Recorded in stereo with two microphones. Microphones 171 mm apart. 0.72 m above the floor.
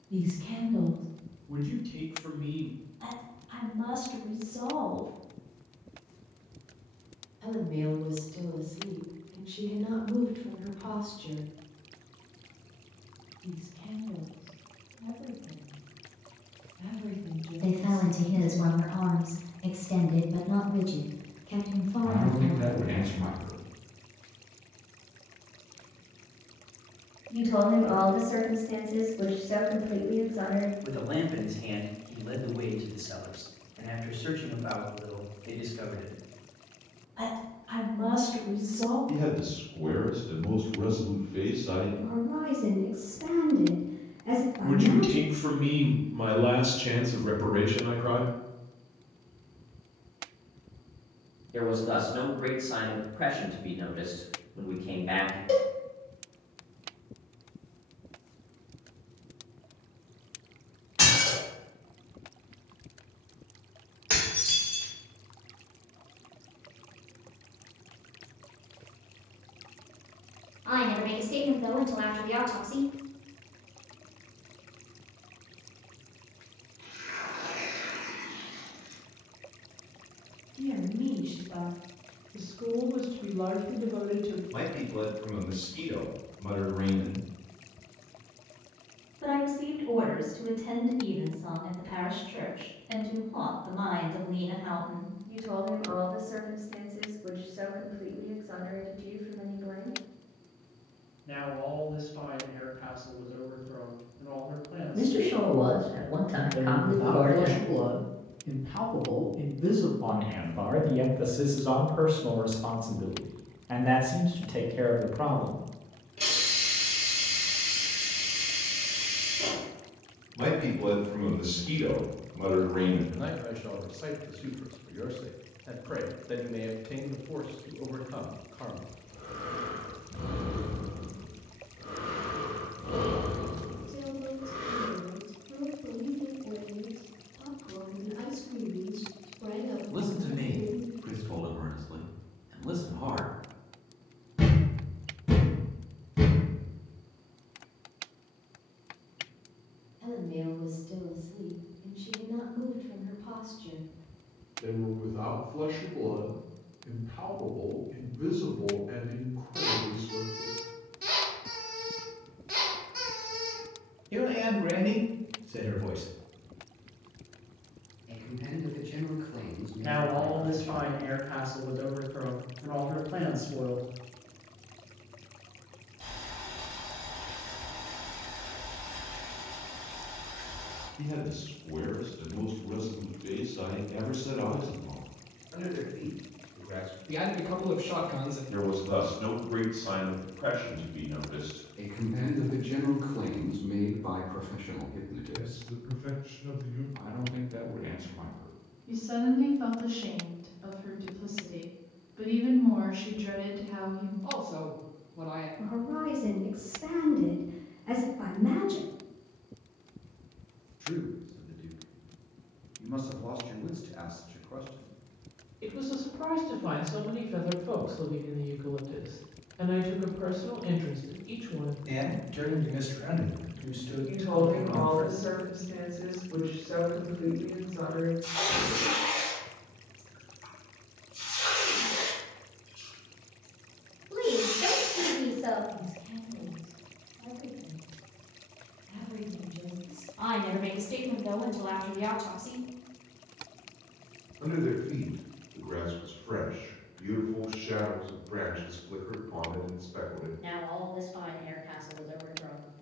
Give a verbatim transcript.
these candles. But I must resolve. Helen Mayle was still asleep, and she had not moved from her posture. These candles, everything, everything just... They fell into his while her arms, extended but not rigid, kept him far enough. I don't think that would answer my query. You told him all the circumstances which so completely exonerated... With a lamp in his hand, he led the way to the cellars, and after searching about a little, they discovered it. But I must resolve... He had the squarest and most resolute face I... The horizon expanded, as if by magic. Would you take from me my last chance of reparation, I cried. There was thus no great sign of depression to be noticed when we came back. I never make a statement, though, until after the autopsy. Dear me, she thought. The school was to be largely devoted to... Might be blood from a mosquito, muttered Raymond. But I received orders to attend evensong at the parish church, and to haunt the mind of Lena Houghton. You told him all the circumstances which so completely exonerated you from any blame? Now all this fine air castle was overthrown, and all her plans... Mister Shaw was, at one time, then, commonly regarded flesh and blood, impalpable, invisible... On Ambar, the emphasis is on personal responsibility, and that seems to take care of the problem. Might be blood from a mosquito, muttered Raymond. Tonight I shall recite the sutras for your sake, and pray that you may obtain the force to overcome karma. Sailboats, boats, earth-believing waves, popcorn and ice cream sprang up... Listen to me, the priest told him earnestly, and listen hard. Helen Mayle was still asleep, and she had not moved from her posture. They were without flesh and blood, impalpable, invisible, and incredibly swiftly. Here I am, Granny, said her voice. A compend of the general claims... Now all this fine air castle was overthrown, and all her plans spoiled. He had the squarest and most resolute face I ever set eyes upon. Under their feet, the cracks... Behind a couple of shotguns... There was thus no great sign of depression to be noticed. A compend of the general claims made by professional hypnotists. The perfection of the human... I don't think that would answer my query. She suddenly felt ashamed of her duplicity, but even more she dreaded how he... Also, what I... The horizon expanded, as if by magic. True, said the Duke. You must have lost your wits to ask such a question. It was a surprise to find so many feathered folks living in the eucalyptus, and I took a personal interest in each one. And, turning to Mister Underwood, who stood... You told him all the circumstances which so completely exonerated... Please, don't treat me so! These candles, everything, everything just... I never make a statement, though, until after the autopsy. Under their feet, the grass was fresh. Beautiful shadows of branches flickered upon it and speckled it. Now all this fine air castle was overthrown.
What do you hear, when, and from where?
0.1 s a woman speaking: 55° right (ahead or behind), 1.3 m
1.5 s a man speaking: 25° right (ahead or behind), 0.6 m
3.0 s a woman speaking: 30° right (ahead or behind), 1.0 m
7.4 s a woman speaking: 5° right (ahead or behind), 1.5 m
13.4 s a woman speaking: 30° right (ahead or behind), 0.8 m
17.6 s a woman speaking: 40° left (ahead or behind), 0.7 m
22.0 s a man speaking: 5° right (ahead or behind), 1.7 m
27.3 s a woman speaking: 35° left (ahead or behind), 0.8 m
30.8 s a man speaking: 35° right (ahead or behind), 1.5 m
37.2 s a woman speaking: 20° right (ahead or behind), 1.2 m
39.1 s a man speaking: 5° right (ahead or behind), 1.4 m
42.0 s a woman speaking: 40° right (ahead or behind), 1.1 m
44.6 s a man speaking: 40° right (ahead or behind), 0.6 m
51.5 s a man speaking: 45° right (ahead or behind), 1.7 m
55.5 s a cowbell: 35° left (ahead or behind), 1.1 m
61.0 s dishes clattering: 20° right (ahead or behind), 1.2 m
64.1 s dishes clattering: 10° left (ahead or behind), 1.1 m
70.7 s a woman speaking: 50° right (ahead or behind), 0.9 m
76.8 s tearing paper: 75° right (ahead or behind), 0.6 m
80.5 s a woman speaking: 25° left (ahead or behind), 0.9 m
82.3 s a woman speaking: 25° right (ahead or behind), 0.6 m
84.5 s a man speaking: 10° left (ahead or behind), 1.3 m
89.2 s a woman speaking: 30° left (ahead or behind), 1.2 m
95.2 s a woman speaking: 20° right (ahead or behind), 0.6 m
101.2 s a woman speaking: 50° left (ahead or behind), 0.7 m
104.9 s a man speaking: 15° right (ahead or behind), 0.7 m
106.5 s a man speaking: 35° left (ahead or behind), 1.2 m
110.0 s a man speaking: 10° right (ahead or behind), 0.5 m
116.2 s a hiss: 40° right (ahead or behind), 0.5 m
120.3 s a man speaking: 30° right (ahead or behind), 1.5 m
123.1 s a man speaking: centre (ahead or behind), 0.5 m
128.9 s breathing: 55° left (ahead or behind), 0.8 m
133.9 s a woman speaking: 30° right (ahead or behind), 0.7 m
139.9 s a man speaking: 20° right (ahead or behind), 0.5 m
144.4 s a thud: centre (ahead or behind), 0.7 m
150.0 s a woman speaking: 40° right (ahead or behind), 1.6 m
154.6 s a man speaking: 15° right (ahead or behind), 0.8 m
159.6 s a squeak: 60° right (ahead or behind), 0.5 m
164.1 s a man speaking: 40° right (ahead or behind), 0.6 m
168.1 s a man speaking: 65° left (ahead or behind), 1.2 m
169.8 s a woman speaking: 15° right (ahead or behind), 0.7 m
176.0 s boiling: 40° right (ahead or behind), 0.8 m
181.0 s a man speaking: 45° left (ahead or behind), 0.6 m
185.5 s a man speaking: 5° left (ahead or behind), 1.8 m
187.1 s a man speaking: 25° right (ahead or behind), 1.6 m
188.5 s a man speaking: 45° right (ahead or behind), 1.4 m
191.8 s a man speaking: 10° left (ahead or behind), 1.0 m
195.3 s a man speaking: 5° left (ahead or behind), 1.9 m
196.9 s a man speaking: 20° right (ahead or behind), 0.5 m
198.9 s a woman speaking: 15° right (ahead or behind), 0.7 m
204.2 s a woman speaking: 5° right (ahead or behind), 1.3 m
205.6 s a woman speaking: 5° right (ahead or behind), 0.8 m
210.8 s a man speaking: 10° left (ahead or behind), 0.6 m
215.6 s a woman speaking: 20° right (ahead or behind), 1.6 m
221.8 s a man speaking: 40° right (ahead or behind), 1.4 m
224.0 s a woman speaking: 20° left (ahead or behind), 1.2 m
228.2 s tearing paper: 25° left (ahead or behind), 1.0 m
234.1 s a woman speaking: 15° right (ahead or behind), 1.1 m
235.7 s a woman speaking: 50° right (ahead or behind), 0.9 m
240.2 s a woman speaking: 40° left (ahead or behind), 1.2 m
244.4 s a man speaking: 35° right (ahead or behind), 1.2 m
250.4 s a woman speaking: 40° right (ahead or behind), 0.7 m